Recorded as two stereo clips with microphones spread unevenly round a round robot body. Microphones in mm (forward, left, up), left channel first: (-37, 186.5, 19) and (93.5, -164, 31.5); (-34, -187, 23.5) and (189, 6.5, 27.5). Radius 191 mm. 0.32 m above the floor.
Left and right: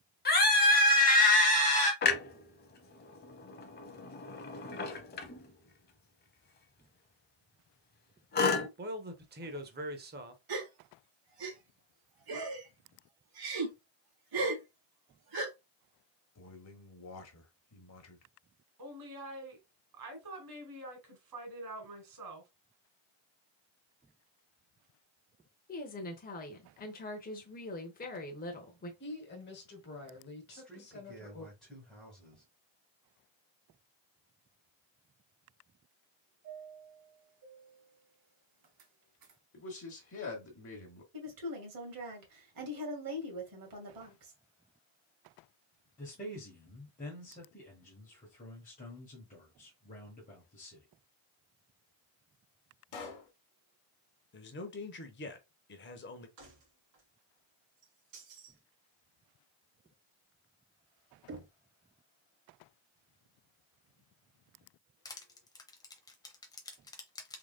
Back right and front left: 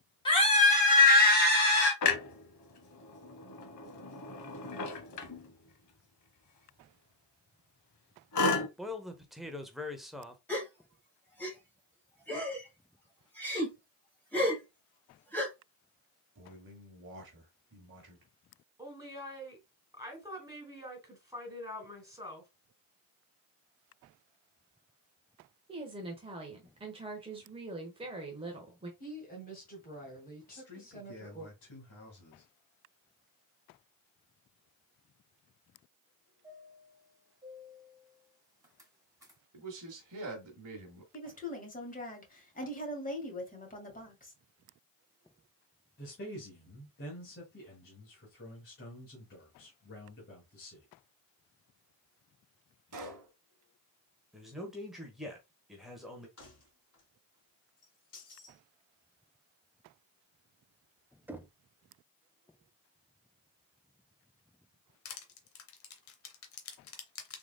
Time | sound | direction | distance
0.2 | a scream | 155° left | 1.9 m
2.0 | a clunk | 175° left | 0.5 m
8.8 | a man speaking | 50° right | 0.9 m
10.5 | a gasp | 55° right | 2 m
16.4 | a man speaking | 80° left | 1.3 m
18.8 | a woman speaking | 40° right | 2.5 m
25.7 | a woman speaking | 90° left | 0.9 m
29.0 | a woman speaking | 165° left | 1.8 m
30.5 | a man speaking | 165° right | 2 m
36.4 | a chime | 40° right | 2.5 m
39.5 | a man speaking | 70° left | 1.3 m
41.1 | a woman speaking | 85° right | 2.5 m
46.0 | a man speaking | 175° left | 1.4 m
52.9 | a pop | 80° left | 1.4 m
54.3 | a man speaking | 130° left | 0.9 m
56.4 | keys jangling | 110° right | 2.5 m
61.3 | knocking | 40° right | 0.6 m
65.0 | crushing | 170° right | 0.7 m